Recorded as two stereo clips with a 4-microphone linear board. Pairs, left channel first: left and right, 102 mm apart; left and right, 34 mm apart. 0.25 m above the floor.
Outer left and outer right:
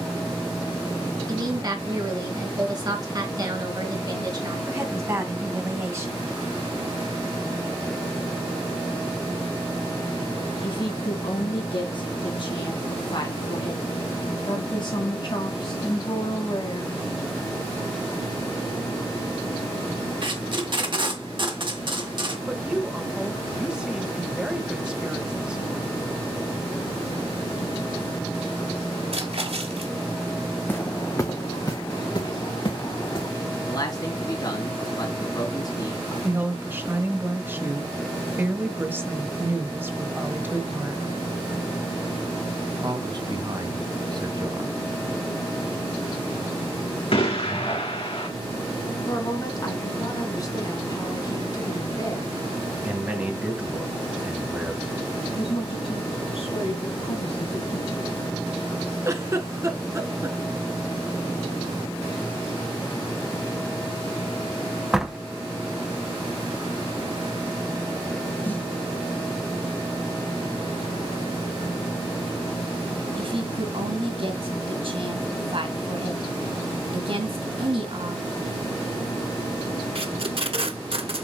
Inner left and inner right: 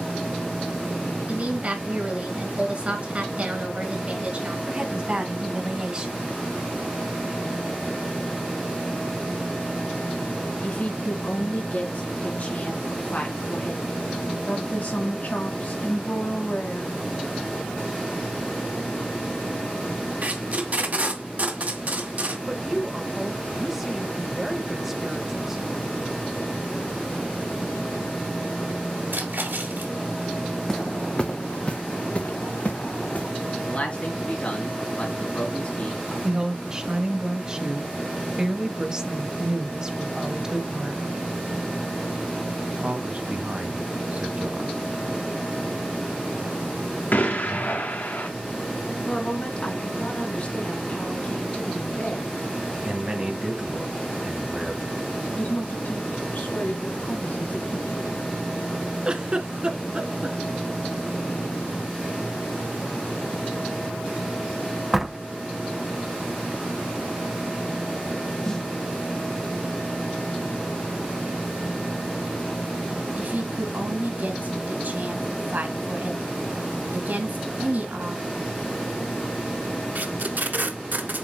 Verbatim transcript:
He leaned back wearily and pulled a soft hat down over his bandaged mouth. Her head was bowed in humiliation. If he could only get the chance to fight for him. Focus on the chops and boil air. But you, Uncle, you seem in very good spirits this morning. The last thing to be done was wipe the broken teeth. He held the shining black shoe, fairly bristling with news with all good heart. All is behind, said John. For a moment, I could not understand how it came to be there. And many did look and live. You want to persuade your company to keep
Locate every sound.
1.3 s a woman speaking: 40° right (ahead or behind), 4 m
4.7 s a woman speaking: 25° right (ahead or behind), 2.0 m
10.6 s a woman speaking: 50° left (ahead or behind), 2.5 m
14.4 s a woman speaking: 50° left (ahead or behind), 1.8 m
20.2 s tape being pulled: 50° right (ahead or behind), 2 m
22.5 s a woman speaking: 10° right (ahead or behind), 1.0 m
29.1 s a splash: 80° right, 3 m
30.7 s footsteps: 20° left (ahead or behind), 1.5 m; by 33.3 s 50° left (ahead or behind), 4.5 m
33.7 s a man speaking: 40° left (ahead or behind), 4.5 m
36.2 s a woman speaking: 20° right (ahead or behind), 1.0 m
42.8 s a man speaking: 40° right (ahead or behind), 1.4 m
47.1 s an explosion: 65° left (ahead or behind), 3.5 m
49.1 s a woman speaking: 35° left (ahead or behind), 3 m
52.9 s a man speaking: 15° right (ahead or behind), 2 m
55.3 s a woman speaking: 60° left (ahead or behind), 3 m
59.0 s a giggle: 30° right (ahead or behind), 1.1 m
64.9 s a door slam: 5° right (ahead or behind), 1.3 m
68.4 s a snare drum: 20° left (ahead or behind), 1.9 m
73.2 s a woman speaking: 60° right (ahead or behind), 2.5 m
80.0 s tape being pulled: 65° right (ahead or behind), 1.2 m